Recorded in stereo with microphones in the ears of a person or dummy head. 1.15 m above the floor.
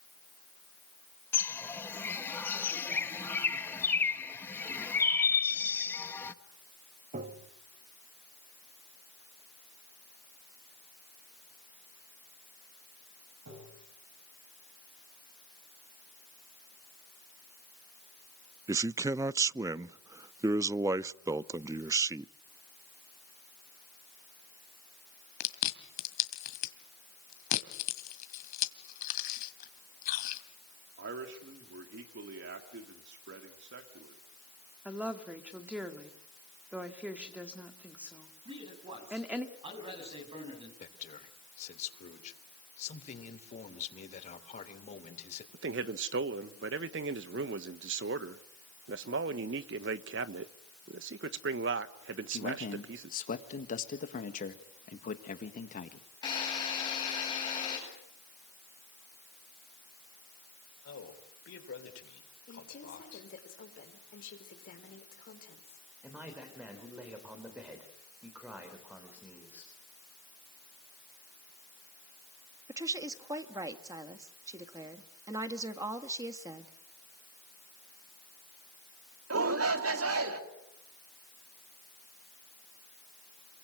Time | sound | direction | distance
1.3 | a bird | 10° left (ahead or behind) | 0.9 m
7.1 | tapping | 45° right (ahead or behind) | 1.4 m
13.5 | tapping | 80° right | 8 m
18.7 | a man speaking | 15° right (ahead or behind) | 0.5 m
25.4 | chewing | 50° left (ahead or behind) | 2.0 m
31.0 | a man speaking | 65° right (ahead or behind) | 2 m
34.9 | a woman speaking | 5° right (ahead or behind) | 2 m
38.5 | a man speaking | 30° right (ahead or behind) | 8 m
40.8 | a man speaking | 40° left (ahead or behind) | 3.5 m
45.5 | a man speaking | 65° right (ahead or behind) | 1.2 m
52.3 | a man speaking | 40° left (ahead or behind) | 1.5 m
56.2 | a drill | 20° left (ahead or behind) | 8.5 m
60.9 | a man speaking | 70° left (ahead or behind) | 5 m
62.5 | a woman speaking | 50° left (ahead or behind) | 4.5 m
66.0 | a man speaking | 10° right (ahead or behind) | 3.5 m
72.7 | a woman speaking | 20° right (ahead or behind) | 1.8 m
79.3 | a shout | 85° right | 2.5 m